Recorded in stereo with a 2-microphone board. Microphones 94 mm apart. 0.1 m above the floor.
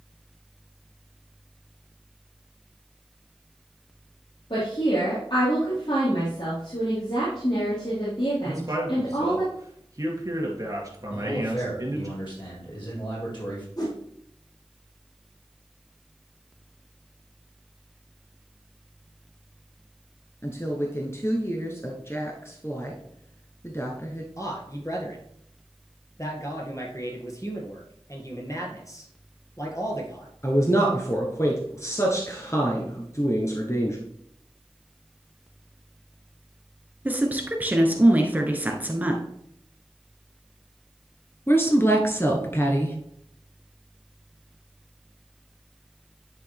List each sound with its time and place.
4.5 s a woman speaking: 60° left (ahead or behind), 3 m
8.4 s a man speaking: 35° right (ahead or behind), 1.9 m
11.1 s a man speaking: 50° left (ahead or behind), 4 m
13.8 s a whoosh: 45° left (ahead or behind), 2.5 m
20.4 s a woman speaking: 25° left (ahead or behind), 1.2 m
24.4 s a man speaking: 30° left (ahead or behind), 1.9 m
30.4 s a man speaking: 30° left (ahead or behind), 1.2 m
37.0 s a woman speaking: 15° right (ahead or behind), 1.1 m
41.5 s a woman speaking: 25° left (ahead or behind), 1.2 m